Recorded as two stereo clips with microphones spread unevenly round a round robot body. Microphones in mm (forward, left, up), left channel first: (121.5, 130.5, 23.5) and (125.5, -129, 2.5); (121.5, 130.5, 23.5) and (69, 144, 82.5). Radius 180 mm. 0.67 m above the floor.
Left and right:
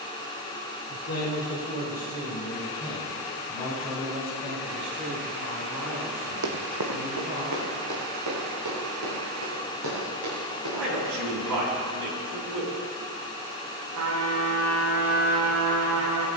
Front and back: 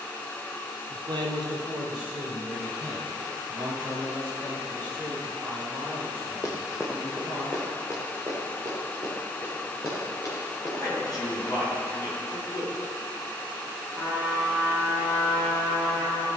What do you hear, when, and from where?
0.9 s a man speaking: 145° left, 1.8 m; by 7.4 s straight behind, 8.5 m
6.4 s running footsteps: 120° right, 1.5 m; by 11.5 s 140° right, 8.5 m
10.7 s a man speaking: 100° right, 4.5 m
13.9 s a trumpet: 90° right, 1.9 m